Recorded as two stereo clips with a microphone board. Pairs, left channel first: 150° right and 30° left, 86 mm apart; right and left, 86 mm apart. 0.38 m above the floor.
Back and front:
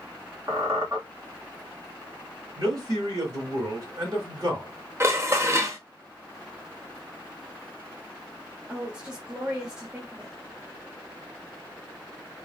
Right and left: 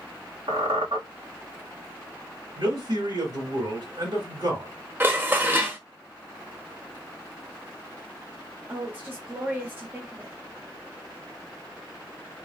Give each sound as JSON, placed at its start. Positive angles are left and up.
{"t": 0.5, "sound": "a squeak", "azimuth_deg": 90, "distance_m": 1.7}
{"t": 2.6, "sound": "a man speaking", "azimuth_deg": 75, "distance_m": 2.5}
{"t": 5.0, "sound": "dishes clattering", "azimuth_deg": 45, "distance_m": 0.7}
{"t": 8.7, "sound": "a woman speaking", "azimuth_deg": 95, "distance_m": 1.1}